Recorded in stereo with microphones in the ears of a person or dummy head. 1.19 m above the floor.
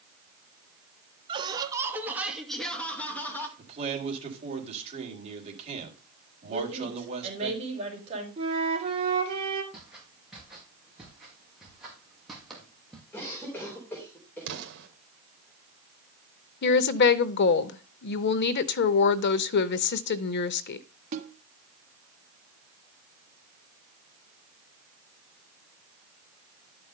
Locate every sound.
1.3 s laughter: 25° right (ahead or behind), 1.8 m; by 3.5 s 20° left (ahead or behind), 3.5 m
3.6 s a man speaking: 30° right (ahead or behind), 4 m
6.5 s a woman speaking: 25° right (ahead or behind), 4.5 m
8.4 s a flute: 25° right (ahead or behind), 3.5 m
9.7 s footsteps: centre (ahead or behind), 7.5 m; by 13.0 s 10° left (ahead or behind), 2.5 m
13.1 s a cough: 20° left (ahead or behind), 4 m
14.5 s an explosion: 60° right (ahead or behind), 2.5 m
16.6 s a woman speaking: 55° left (ahead or behind), 0.8 m
21.1 s a snare drum: 35° right (ahead or behind), 1.7 m